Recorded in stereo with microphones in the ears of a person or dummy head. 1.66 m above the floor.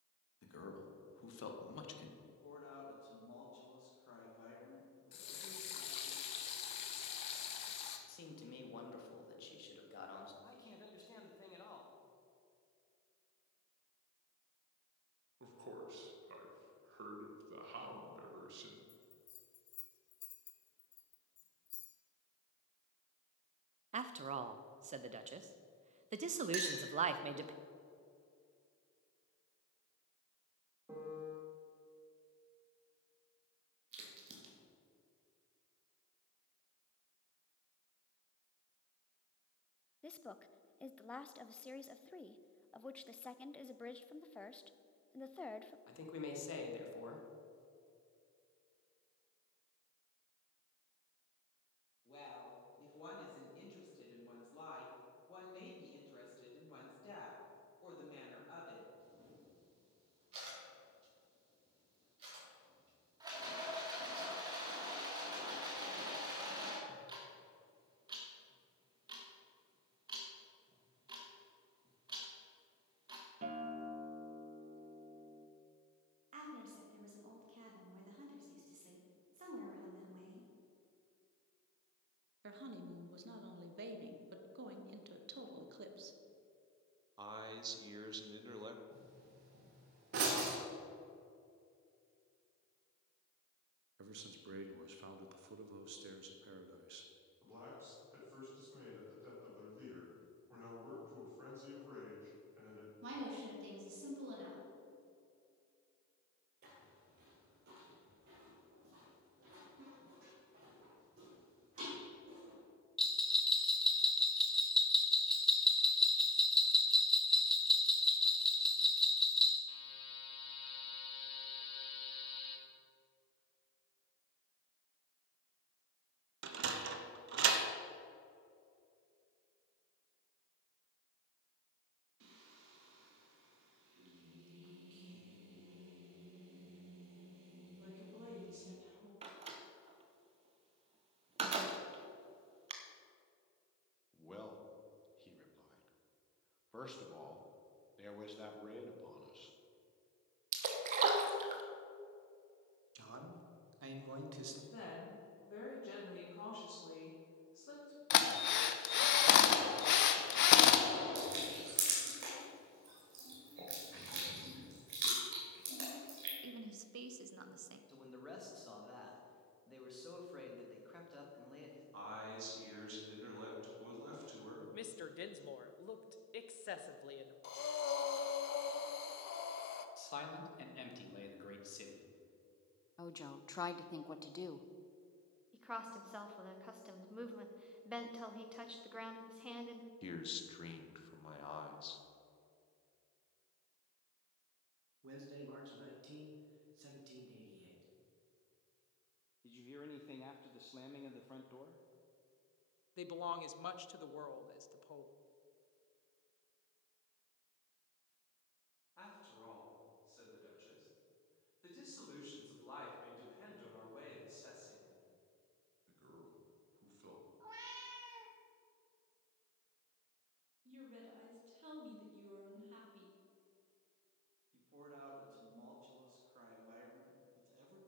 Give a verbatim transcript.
The girl, who felt much con- poured out a tumultuous cry vibrant with every passion of her soul. Seemed to me wonderful that she should have got on so I can't understand the thing at all. Of course, I've heard of the Hound ever since. After all, said the Duchess, the disillusions of life may depend. This book is the last of a series of three, of which the second is abridged from the first, and the third from... I think we may say, therefore... Well, if one isn't interested in one's life, one may be interested in one's death, or the manner of it. Abner said there was an old cabin where the hunters used to sleep, somewhere around that way. Her honeymoon was not only waning, but going into a total eclipse. Eyes, ears, and inner lip. Ever since Brady was found at the foot of those stairs in paradise. The blacks, at first dismayed at the death of their leader, were now worked to a frenzy of rage, and ended... My notion of things is simple enough. Well, he replied, first of all, there was that rain upon us. John, I am going to slip. Then, very gently and cautiously, slipped. Even his face is not the same. So when the rest saw that, they were so afraid that they crept up and lay at his eyes, ears, and inner lip was left to her. Mister Dinsmore looked excessively in. Silent and empty lay the great city. Ojo tried to think what to do. He crossed himself with an accustomed movement, bent till he touched the ground with his hand, and tears streamed from my eyes. Wednesday, March nineteenth, seventeen eighty-eight. Did you hear anything after the slamming of the front door? They belong as much to the world as the Pope. After all, said the Duchess, the dissolutions of life may depend on our way of assessing them. The girl, who felt... Your red eyes tell me that you are unhappy. He poured out a tumultuous cry vibrant with every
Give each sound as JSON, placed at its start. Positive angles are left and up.
{"t": 0.4, "sound": "a man speaking", "side_deg": 85, "distance_m": 2.5}
{"t": 2.2, "sound": "a man speaking", "side_deg": 80, "distance_m": 2.0}
{"t": 5.1, "sound": "a running tap", "side_deg": 35, "distance_m": 0.8}
{"t": 8.1, "sound": "a man speaking", "side_deg": 55, "distance_m": 2.0}
{"t": 10.4, "sound": "a man speaking", "side_deg": 25, "distance_m": 1.7}
{"t": 15.4, "sound": "a man speaking", "side_deg": -70, "distance_m": 1.6}
{"t": 18.9, "sound": "a bell", "side_deg": 65, "distance_m": 1.1}
{"t": 23.9, "sound": "a man speaking", "side_deg": -35, "distance_m": 0.5}
{"t": 26.5, "sound": "a clink", "side_deg": -50, "distance_m": 1.5}
{"t": 30.9, "sound": "a piano", "side_deg": -15, "distance_m": 2.0}
{"t": 33.9, "sound": "a crack", "side_deg": -40, "distance_m": 2.5}
{"t": 40.0, "sound": "a woman speaking", "side_deg": 5, "distance_m": 0.5}
{"t": 45.9, "sound": "a man speaking", "side_deg": 85, "distance_m": 1.6}
{"t": 52.0, "sound": "a woman speaking", "side_deg": 25, "distance_m": 2.5}
{"t": 59.0, "sound": "a camera shutter", "side_deg": -35, "distance_m": 4.0}
{"t": 63.2, "sound": "a rattle", "side_deg": -15, "distance_m": 1.8}
{"t": 66.9, "sound": "ticking", "side_deg": -20, "distance_m": 1.2}
{"t": 73.4, "sound": "a guitar", "side_deg": -45, "distance_m": 1.0}
{"t": 76.3, "sound": "a woman speaking", "side_deg": -40, "distance_m": 2.0}
{"t": 82.4, "sound": "a woman speaking", "side_deg": -65, "distance_m": 1.2}
{"t": 87.2, "sound": "a man speaking", "side_deg": -25, "distance_m": 1.0}
{"t": 88.9, "sound": "a pop", "side_deg": -50, "distance_m": 1.3}
{"t": 94.0, "sound": "a man speaking", "side_deg": -60, "distance_m": 0.7}
{"t": 97.4, "sound": "a man speaking", "side_deg": -10, "distance_m": 4.5}
{"t": 103.0, "sound": "a woman speaking", "side_deg": -75, "distance_m": 2.5}
{"t": 106.6, "sound": "footsteps", "side_deg": -50, "distance_m": 2.5}
{"t": 113.0, "sound": "a bell", "side_deg": 5, "distance_m": 0.9}
{"t": 119.7, "sound": "a buzzer", "side_deg": 30, "distance_m": 1.8}
{"t": 126.4, "sound": "a sliding door", "side_deg": -65, "distance_m": 0.9}
{"t": 132.2, "sound": "singing", "side_deg": -75, "distance_m": 1.5}
{"t": 137.8, "sound": "a woman speaking", "side_deg": -45, "distance_m": 3.0}
{"t": 139.2, "sound": "a door slam", "side_deg": -30, "distance_m": 0.7}
{"t": 144.1, "sound": "a man speaking", "side_deg": 0, "distance_m": 1.3}
{"t": 150.5, "sound": "a splash", "side_deg": -40, "distance_m": 0.9}
{"t": 152.9, "sound": "a man speaking", "side_deg": -80, "distance_m": 1.4}
{"t": 154.7, "sound": "a woman speaking", "side_deg": 60, "distance_m": 2.0}
{"t": 158.1, "sound": "a drill", "side_deg": 55, "distance_m": 1.0}
{"t": 161.2, "sound": "crushing", "side_deg": -60, "distance_m": 2.5}
{"t": 166.4, "sound": "a woman speaking", "side_deg": -75, "distance_m": 0.8}
{"t": 167.9, "sound": "a man speaking", "side_deg": 5, "distance_m": 2.5}
{"t": 171.9, "sound": "a man speaking", "side_deg": -80, "distance_m": 3.0}
{"t": 174.7, "sound": "a woman speaking", "side_deg": 50, "distance_m": 0.5}
{"t": 177.4, "sound": "breathing", "side_deg": 60, "distance_m": 0.9}
{"t": 180.0, "sound": "a man speaking", "side_deg": 40, "distance_m": 1.9}
{"t": 183.0, "sound": "a woman speaking", "side_deg": 25, "distance_m": 0.5}
{"t": 185.5, "sound": "a woman speaking", "side_deg": 0, "distance_m": 1.1}
{"t": 190.0, "sound": "a man speaking", "side_deg": 30, "distance_m": 1.1}
{"t": 195.0, "sound": "a man speaking", "side_deg": -65, "distance_m": 1.3}
{"t": 199.4, "sound": "a man speaking", "side_deg": 15, "distance_m": 0.6}
{"t": 203.0, "sound": "a woman speaking", "side_deg": 90, "distance_m": 0.7}
{"t": 209.0, "sound": "a man speaking", "side_deg": 20, "distance_m": 3.5}
{"t": 215.9, "sound": "a man speaking", "side_deg": -55, "distance_m": 1.9}
{"t": 217.4, "sound": "a cat meowing", "side_deg": -20, "distance_m": 1.2}
{"t": 220.7, "sound": "a woman speaking", "side_deg": -35, "distance_m": 2.0}
{"t": 224.5, "sound": "a man speaking", "side_deg": -40, "distance_m": 2.0}